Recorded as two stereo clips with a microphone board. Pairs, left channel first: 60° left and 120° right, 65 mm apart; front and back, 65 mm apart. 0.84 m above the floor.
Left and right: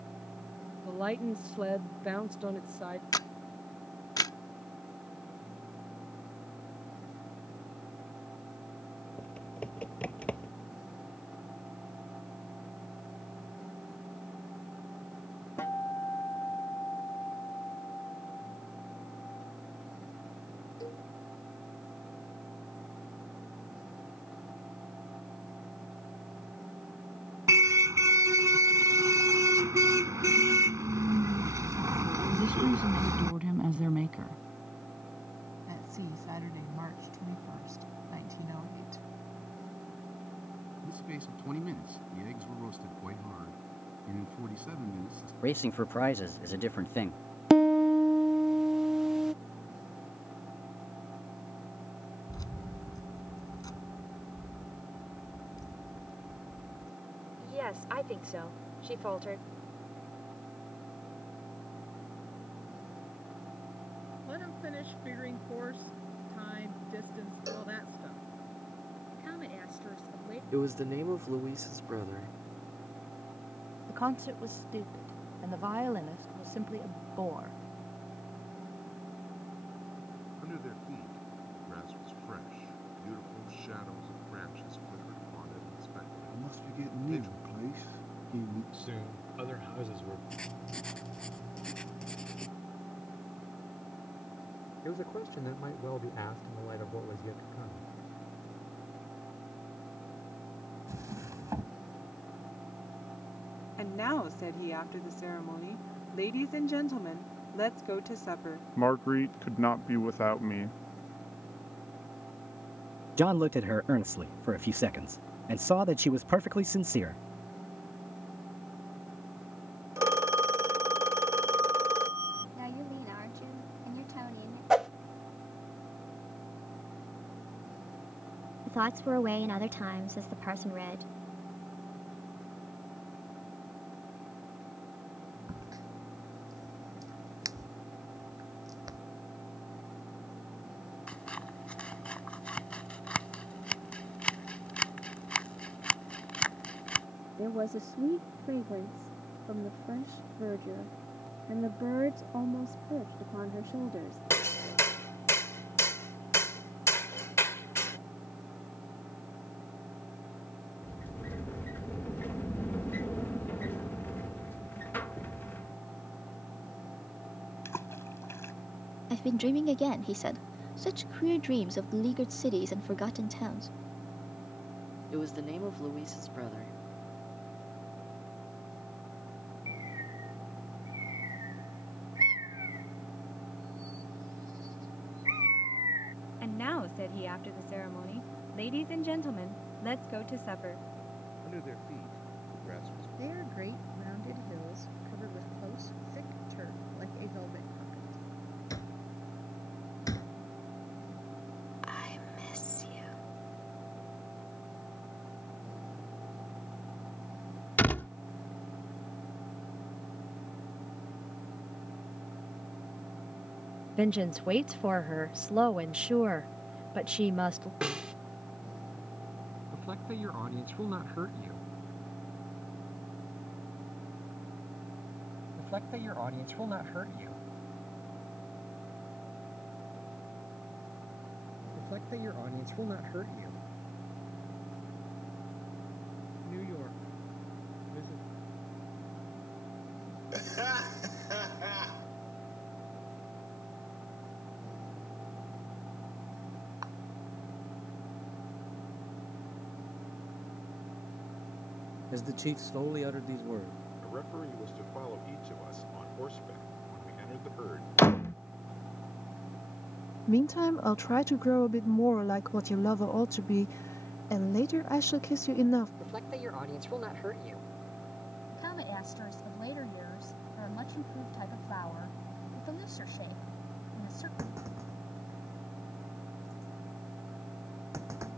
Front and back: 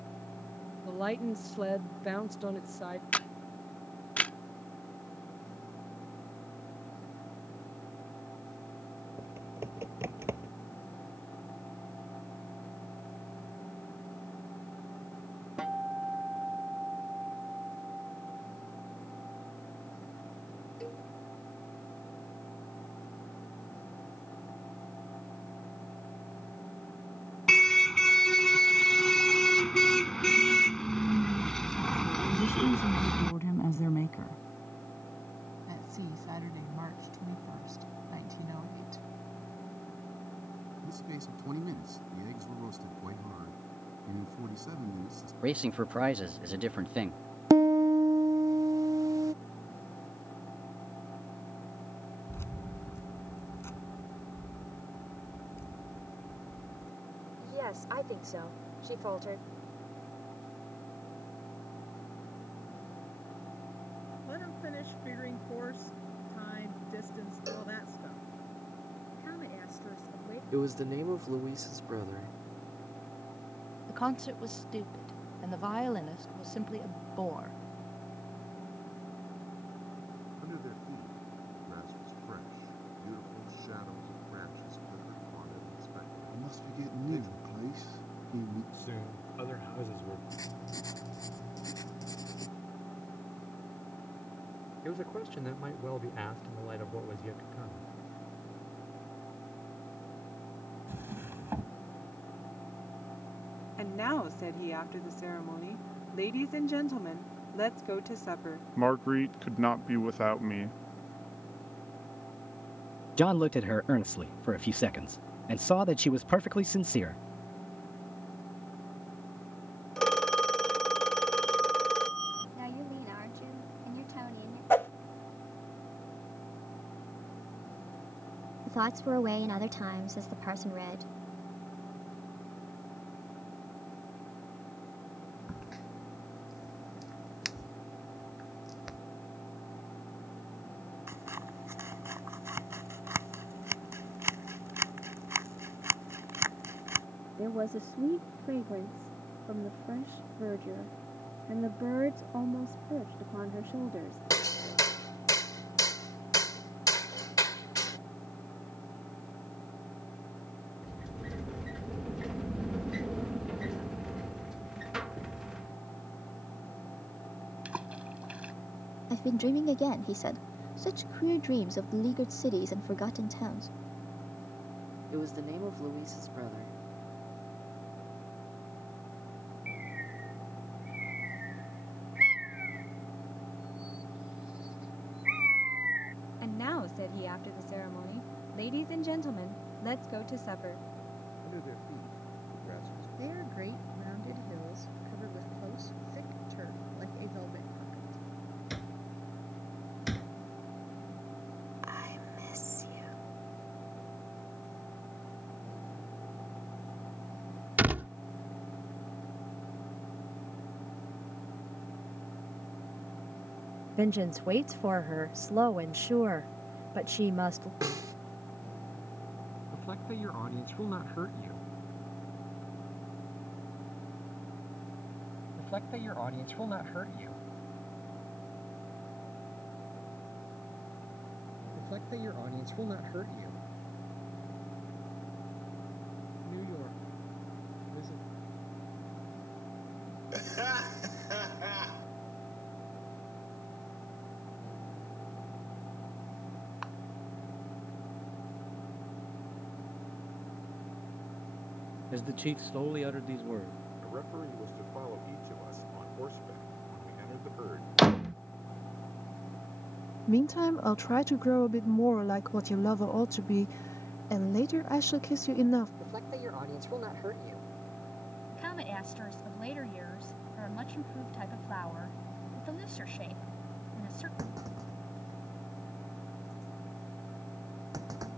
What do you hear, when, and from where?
0.8 s a woman speaking: 90° right
3.1 s a camera shutter: 65° left
9.2 s typing on a keyboard: 130° left
15.6 s a guitar: 105° left
20.8 s a cowbell: 75° left
27.5 s a car horn: 85° right
32.3 s a woman speaking: 50° right
35.7 s a woman speaking: 155° right
40.8 s a man speaking: 170° left
45.4 s a man speaking: 110° left
47.5 s a piano: 160° left
52.3 s keys jangling: 45° left
57.4 s a woman speaking: 170° left
64.3 s a woman speaking: 55° right
67.5 s a cowbell: 150° right
69.1 s a woman speaking: 45° right
70.5 s a man speaking: 160° right
73.9 s a woman speaking: 80° right
80.4 s a man speaking: 160° left
86.3 s a man speaking: 170° right
88.7 s a man speaking: 50° right
90.3 s writing: 15° right
94.8 s a man speaking: 80° left
100.9 s a drawer: 140° right
103.8 s a woman speaking: 30° left
108.8 s a man speaking: 80° left
113.2 s a man speaking: 70° right
120.0 s a phone ringing: 80° right
122.5 s a woman speaking: 150° right
124.7 s a whoosh: 45° right
128.7 s a woman speaking: 170° right
135.5 s a crack: 95° right
141.1 s scissors: 135° left
147.4 s a woman speaking: 140° right
154.3 s hammering: 15° left
160.8 s a sliding door: 105° left
167.7 s a splash: 110° left
169.1 s a woman speaking: 25° right
175.1 s a man speaking: 155° left
179.7 s a bird: 110° right
186.4 s a woman speaking: straight ahead
191.4 s a man speaking: 20° right
193.2 s a woman speaking: 155° right
198.7 s an alarm clock: 90° left
201.8 s whispering: 135° left
207.8 s a door slam: 120° left
214.0 s a woman speaking: 170° left
217.8 s a snare drum: 165° left
219.7 s a man speaking: 60° right
225.6 s a man speaking: 65° right
231.8 s a man speaking: 160° right
236.4 s a woman speaking: straight ahead
240.3 s laughter: 150° right
246.8 s a camera shutter: 100° right
252.1 s a man speaking: 125° right
254.0 s a man speaking: 135° left
258.0 s a door slam: 95° left
260.3 s a woman speaking: 25° left
266.0 s a man speaking: 160° left
268.5 s a woman speaking: 70° left
274.4 s a clunk: 160° right